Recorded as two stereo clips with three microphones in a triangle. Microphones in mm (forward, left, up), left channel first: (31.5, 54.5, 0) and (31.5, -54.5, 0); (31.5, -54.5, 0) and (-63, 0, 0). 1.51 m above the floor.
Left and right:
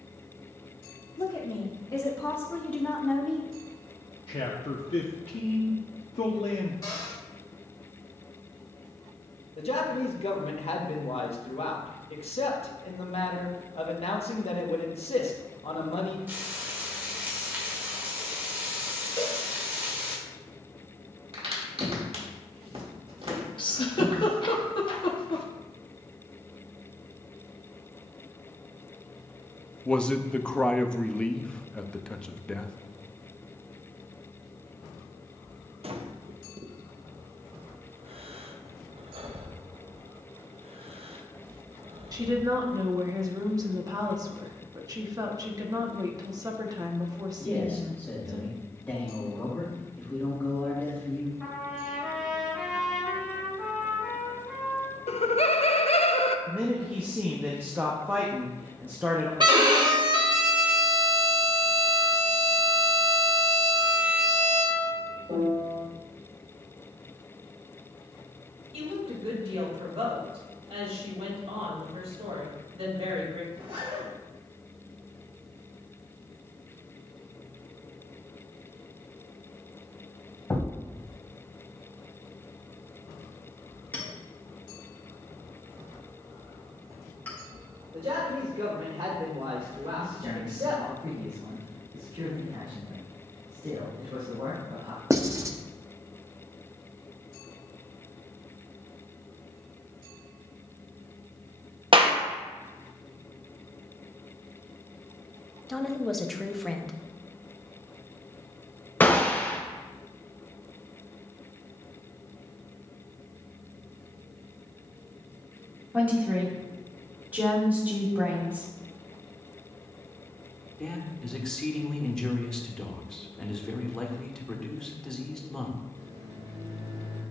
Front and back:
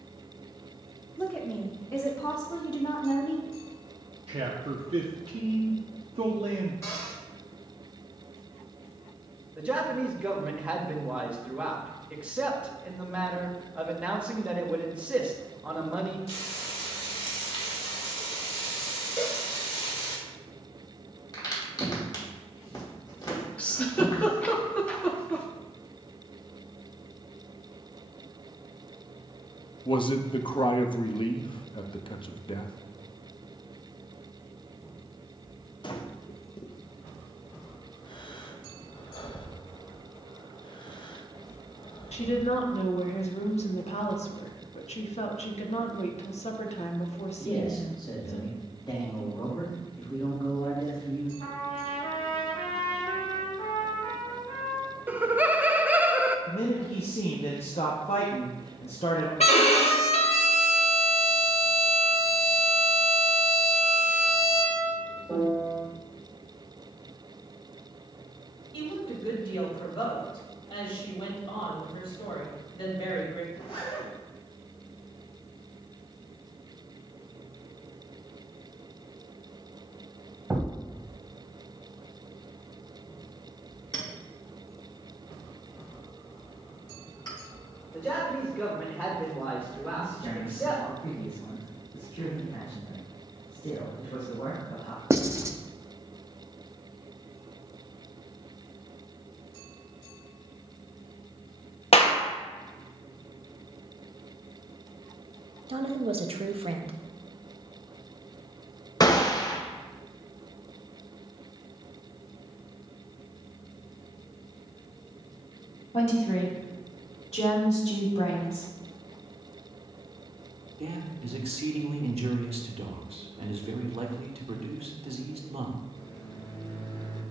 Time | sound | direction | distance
1.2 | a woman speaking | 45° left | 2.5 m
4.3 | a man speaking | 125° left | 0.8 m
6.8 | a cupboard door | 35° left | 3 m
9.6 | a man speaking | 75° left | 1.3 m
16.3 | frying | 20° right | 2 m
19.2 | a cowbell | 35° left | 3 m
21.3 | a crack | 75° right | 1.9 m
23.6 | a giggle | 45° left | 1.0 m
29.9 | a man speaking | 10° left | 0.6 m
35.8 | breathing | 70° right | 0.7 m
42.1 | a woman speaking | 35° right | 1.1 m
47.4 | a man speaking | 15° left | 3.5 m
51.4 | a trumpet | 5° right | 2.5 m
55.1 | laughter | 75° left | 0.6 m
56.5 | a man speaking | 20° right | 0.9 m
59.4 | a violin | 40° right | 0.9 m
65.3 | a piano | 110° right | 2.5 m
68.7 | a woman speaking | 65° right | 3 m
73.5 | a zipper | 60° right | 3.5 m
80.5 | a thud | 110° left | 1.4 m
83.9 | a clink | 15° left | 3 m
87.9 | a man speaking | 100° right | 1.7 m
90.0 | a man speaking | 50° right | 3 m
95.1 | writing | 145° right | 0.6 m
101.9 | a clap | 50° right | 0.9 m
105.7 | a woman speaking | straight behind | 0.8 m
109.0 | a gunshot | 20° left | 0.7 m
115.9 | a woman speaking | 15° right | 2 m
120.8 | a man speaking | 175° left | 1.2 m
126.0 | a microwave | 75° right | 1.8 m